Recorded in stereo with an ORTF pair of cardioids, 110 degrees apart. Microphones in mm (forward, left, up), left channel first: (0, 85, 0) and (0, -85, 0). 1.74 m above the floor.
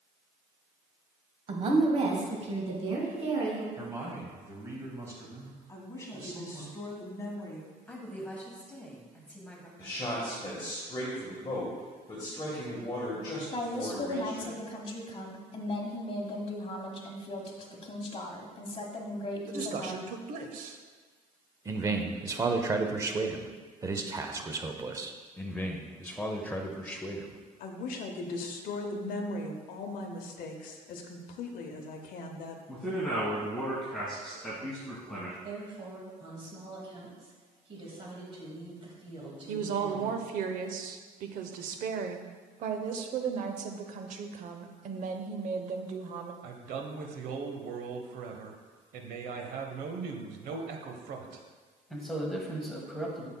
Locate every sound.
1.5 s a woman speaking: 40° right, 1.1 m
3.8 s a man speaking: 20° right, 1.9 m
5.7 s a woman speaking: 20° left, 1.5 m
7.9 s a woman speaking: 10° left, 1.5 m
9.8 s a man speaking: 25° left, 1.4 m
13.5 s a woman speaking: 35° left, 1.2 m
19.5 s a man speaking: 50° right, 0.8 m
21.6 s a man speaking: 20° right, 0.6 m
25.4 s a man speaking: 10° left, 0.6 m
27.6 s a woman speaking: 70° left, 0.8 m
32.7 s a man speaking: straight ahead, 1.5 m
35.4 s a woman speaking: 35° right, 1.9 m
39.5 s a woman speaking: 60° right, 0.7 m
42.6 s a woman speaking: 55° right, 0.8 m
46.4 s a man speaking: 65° right, 0.9 m
51.9 s a man speaking: straight ahead, 1.5 m